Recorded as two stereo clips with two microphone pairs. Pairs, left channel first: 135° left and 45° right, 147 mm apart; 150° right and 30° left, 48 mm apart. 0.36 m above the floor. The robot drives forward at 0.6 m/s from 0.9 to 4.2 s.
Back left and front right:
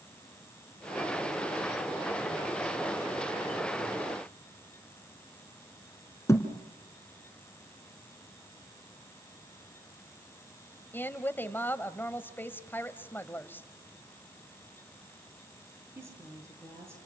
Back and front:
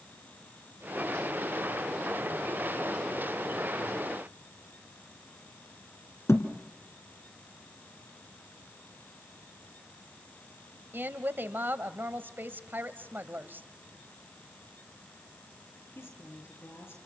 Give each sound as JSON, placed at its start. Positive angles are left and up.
{"t": 6.3, "sound": "a thud", "azimuth_deg": -155, "distance_m": 2.5}
{"t": 10.9, "sound": "a woman speaking", "azimuth_deg": 60, "distance_m": 1.4}
{"t": 15.9, "sound": "a woman speaking", "azimuth_deg": -115, "distance_m": 8.0}